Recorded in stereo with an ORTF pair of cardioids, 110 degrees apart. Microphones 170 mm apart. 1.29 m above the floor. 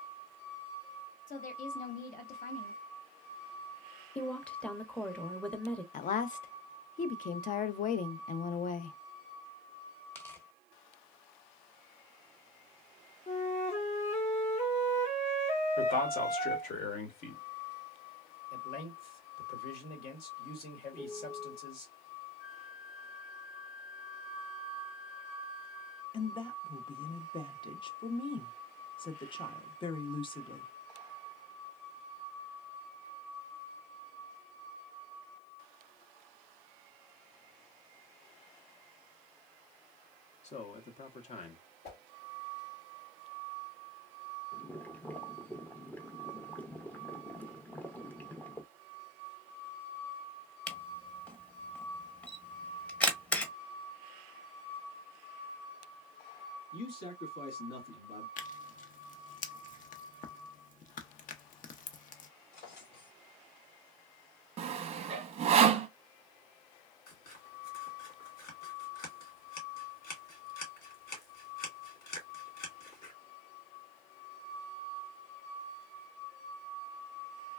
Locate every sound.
1.3 s a woman speaking: 50° left, 1.3 m
4.2 s a woman speaking: 5° left, 0.7 m
5.9 s a woman speaking: 50° left, 0.5 m
10.2 s tearing paper: 10° left, 1.0 m
13.3 s a flute: 45° left, 1.0 m
15.8 s a man speaking: 60° left, 1.2 m
18.5 s a man speaking: 65° left, 1.4 m
20.9 s a piano: 20° left, 0.8 m
22.4 s a flute: 45° left, 0.9 m
26.1 s a woman speaking: 30° left, 0.7 m
40.4 s a man speaking: 45° left, 0.8 m
41.8 s a whoosh: 70° left, 1.3 m
44.5 s boiling: 10° left, 0.5 m
50.7 s a camera shutter: 5° left, 1.1 m
56.7 s a man speaking: 65° left, 1.7 m
58.4 s tearing paper: 50° left, 0.6 m
62.5 s a drawer: 65° left, 1.3 m
64.6 s sawing: 40° right, 0.6 m
67.1 s scissors: 70° left, 1.8 m